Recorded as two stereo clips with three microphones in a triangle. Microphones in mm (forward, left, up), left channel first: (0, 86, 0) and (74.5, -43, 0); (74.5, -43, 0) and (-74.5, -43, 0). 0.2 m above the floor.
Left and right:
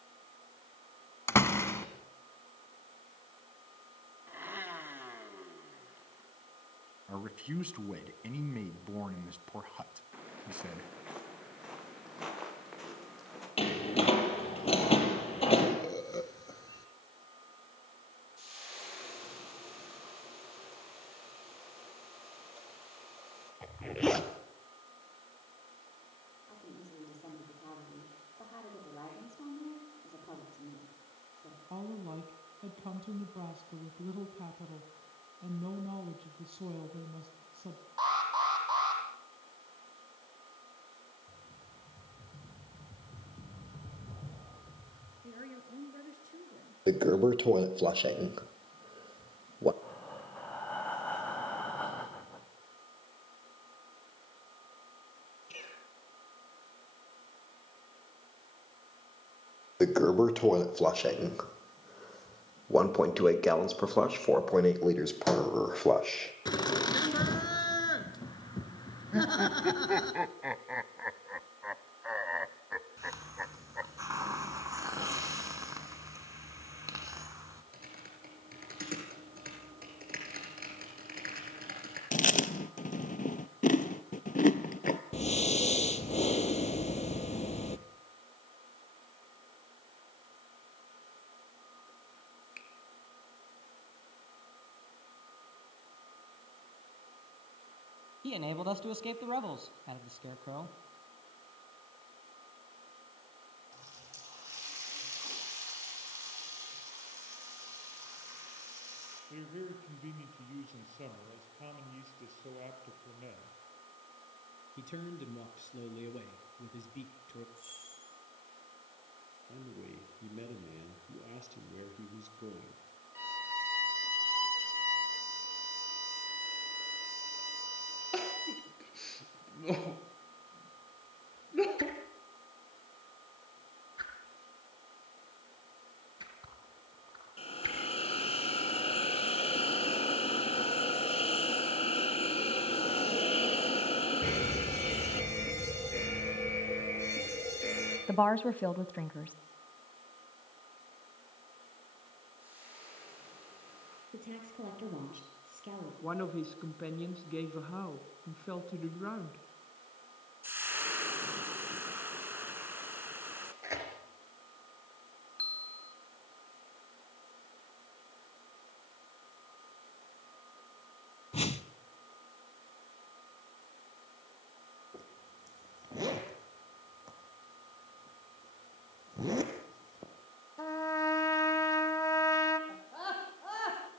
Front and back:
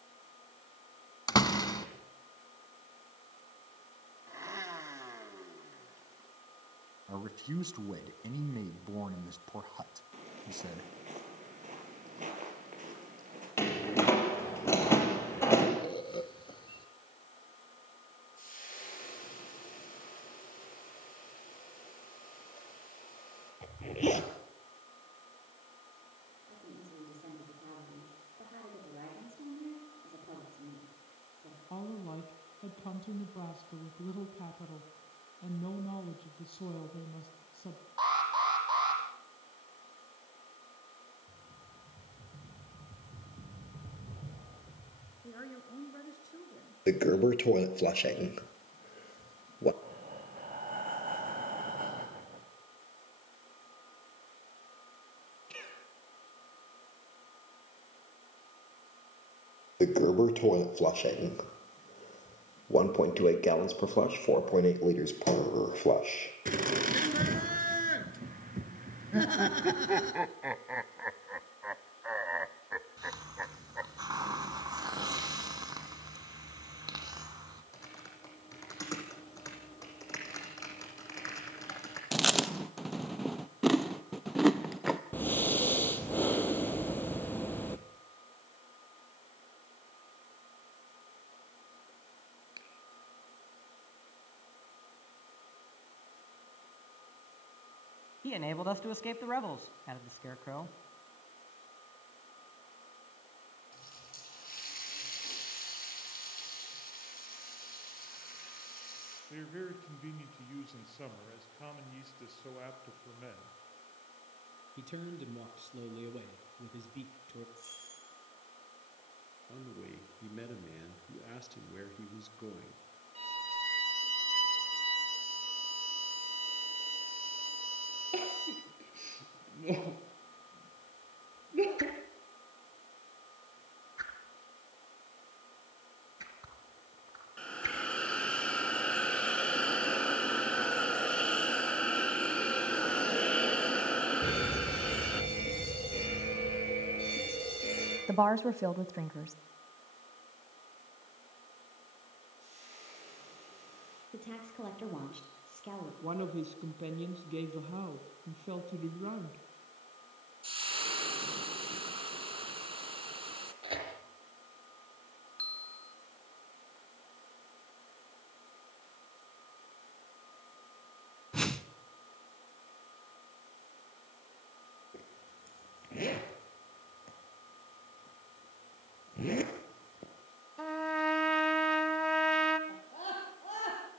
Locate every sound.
1.3 s a door slam: 55° left, 1.5 m
4.3 s a blender: 125° right, 1.7 m
7.1 s a man speaking: 135° right, 1.3 m
10.1 s footsteps: 140° right, 5.5 m; by 13.5 s 150° right, 8.5 m
13.6 s a door slam: 70° left, 4.5 m
15.8 s a bird: 55° left, 1.1 m
18.4 s frying: 25° left, 8 m
23.6 s a zipper: 35° left, 1.9 m
26.5 s a woman speaking: 175° right, 9.5 m
31.7 s a woman speaking: 30° right, 1.9 m
38.0 s an alarm: 120° right, 6 m
41.3 s a rattle: 160° right, 6.5 m
45.2 s a woman speaking: 65° right, 3.5 m
46.9 s a toilet flushing: straight ahead, 0.7 m
49.8 s breathing: 160° right, 4 m
55.5 s a cough: 85° left, 6 m
59.8 s a toilet flushing: 30° left, 1.3 m
66.5 s laughter: straight behind, 2.5 m
69.1 s laughter: 125° right, 1.0 m
73.0 s a hiss: 125° right, 2 m
77.7 s typing on a keyboard: 70° right, 4.5 m
82.1 s chewing: 90° left, 1.0 m
85.1 s breathing: 75° left, 1.2 m
92.6 s a finger snap: 120° left, 2.5 m
98.2 s a man speaking: 65° right, 1.3 m
103.7 s a running tap: 10° left, 5.5 m
109.3 s a man speaking: 90° right, 3.5 m
114.8 s a man speaking: 145° left, 2.5 m
117.6 s keys jangling: 65° left, 9 m
119.5 s a man speaking: 90° right, 3.5 m
123.2 s a violin: 135° right, 4.5 m
128.1 s crying: 155° right, 3 m
131.8 s a whoosh: 120° right, 3 m
137.4 s a hiss: 80° left, 2 m
144.2 s a fire alarm: 50° left, 6 m
148.1 s a woman speaking: 175° left, 1.0 m
152.4 s frying: 140° right, 8.5 m
154.1 s a woman speaking: 85° right, 6 m
156.0 s a woman speaking: 160° right, 1.8 m
160.4 s frying: 135° right, 2 m
163.6 s tearing paper: 130° right, 4 m
165.4 s a bell: 60° left, 0.9 m
171.3 s a whoosh: 85° left, 0.9 m
174.9 s a zipper: 5° left, 3 m
180.6 s a trumpet: 80° left, 1.5 m
182.7 s a scream: 35° left, 9 m